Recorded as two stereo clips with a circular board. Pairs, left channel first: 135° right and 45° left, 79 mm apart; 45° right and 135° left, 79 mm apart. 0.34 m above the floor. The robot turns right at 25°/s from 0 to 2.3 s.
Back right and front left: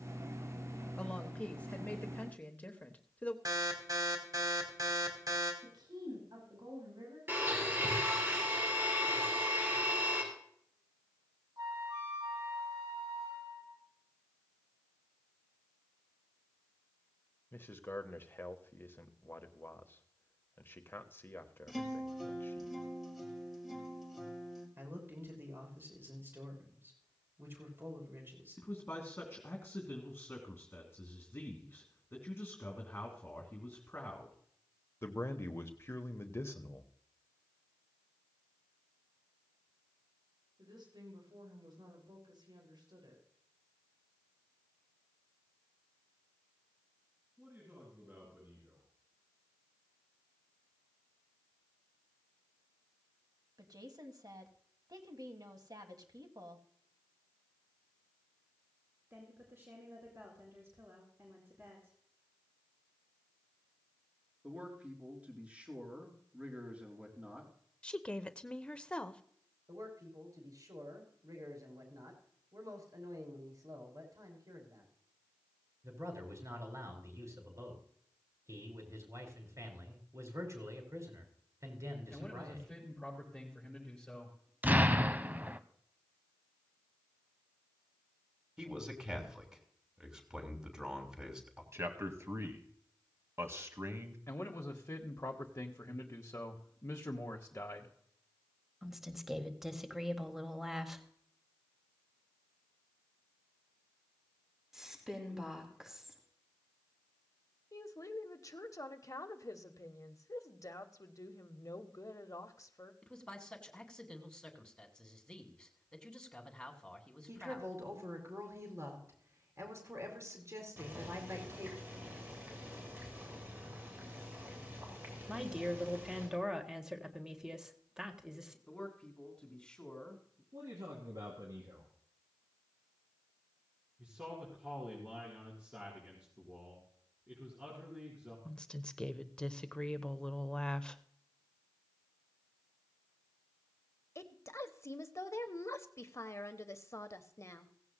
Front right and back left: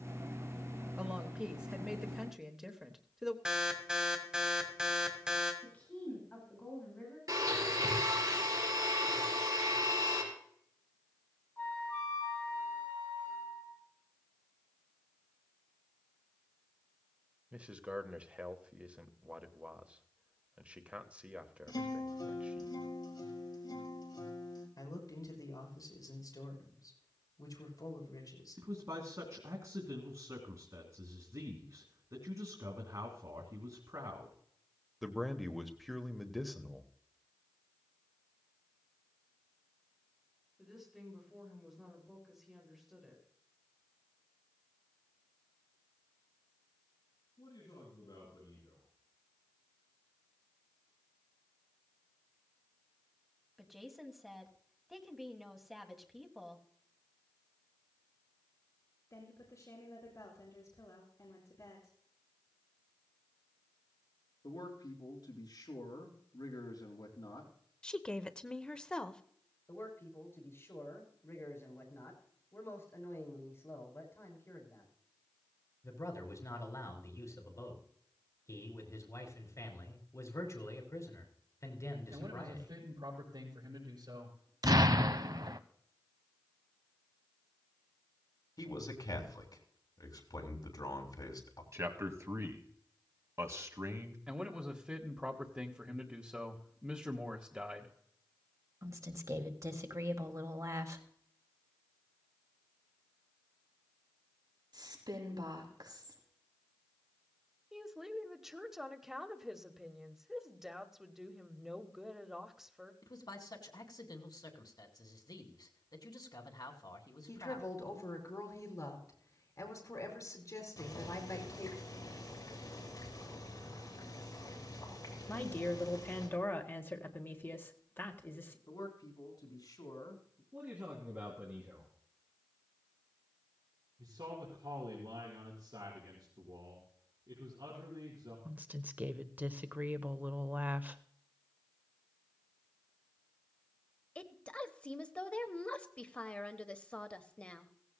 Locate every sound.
1.0 s a woman speaking: 175° left, 1.4 m; by 3.4 s 150° right, 1.4 m
3.5 s an alarm: 60° left, 2.5 m
5.6 s a woman speaking: 25° left, 8 m
7.3 s a blender: 105° left, 5.5 m
11.6 s a flute: 20° left, 8 m
17.5 s a man speaking: 165° right, 1.1 m
21.7 s a guitar: 40° right, 4 m
24.8 s a man speaking: 15° right, 6.5 m
28.6 s a man speaking: 165° left, 3 m
35.0 s a man speaking: 135° right, 1.0 m
40.6 s a woman speaking: 50° left, 6.5 m
47.4 s a man speaking: 20° right, 9 m
53.6 s a woman speaking: 50° left, 2 m
59.1 s a woman speaking: 10° right, 4 m
64.4 s a man speaking: 25° right, 4 m
67.8 s a woman speaking: 95° right, 0.8 m
69.7 s a man speaking: 10° left, 6 m
75.8 s a man speaking: straight ahead, 5 m
82.1 s a man speaking: 140° left, 5 m
84.6 s an explosion: 110° left, 0.8 m
88.6 s a man speaking: 35° right, 3.5 m
91.7 s a man speaking: 95° left, 1.9 m
94.3 s a man speaking: 160° right, 1.3 m
98.8 s a woman speaking: 130° left, 1.8 m
104.7 s a woman speaking: 130° left, 5 m
107.7 s a woman speaking: 140° right, 1.2 m
113.0 s a man speaking: 60° right, 2.5 m
117.3 s a woman speaking: 5° right, 5 m
120.8 s boiling: 15° right, 5.5 m
125.3 s a woman speaking: 30° right, 1.6 m
128.7 s a man speaking: 60° right, 3.5 m
130.5 s a man speaking: 75° left, 2.5 m
134.0 s a man speaking: 115° left, 4 m
138.4 s a woman speaking: 165° left, 0.9 m
144.2 s a woman speaking: 110° right, 1.1 m